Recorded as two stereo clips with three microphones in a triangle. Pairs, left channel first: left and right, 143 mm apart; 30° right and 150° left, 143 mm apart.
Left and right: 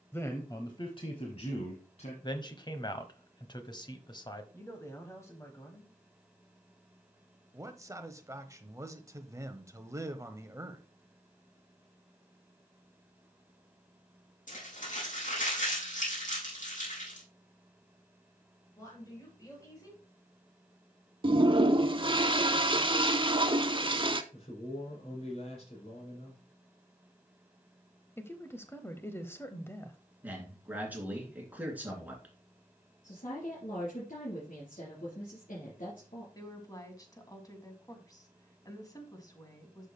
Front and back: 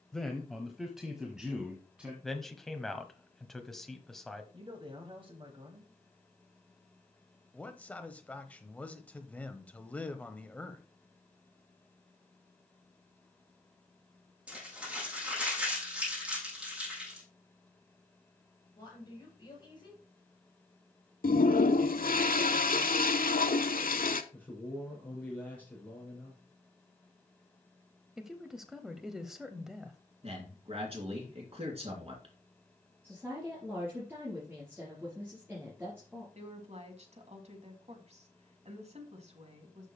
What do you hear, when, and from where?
0.1 s a man speaking: 50° left, 1.0 m; by 2.1 s 70° left, 1.8 m
2.2 s a man speaking: 55° left, 1.1 m
4.5 s a man speaking: 145° left, 1.3 m
7.5 s a man speaking: 90° right, 0.9 m
14.5 s crumpling: 70° left, 5.5 m
18.8 s a woman speaking: 25° left, 6.5 m
21.2 s a toilet flushing: 35° right, 0.6 m
24.3 s a man speaking: 50° left, 6.5 m
28.2 s a woman speaking: 70° left, 0.9 m
30.2 s a man speaking: 165° right, 3 m
33.0 s a woman speaking: 75° left, 4 m
36.4 s a woman speaking: 145° left, 2 m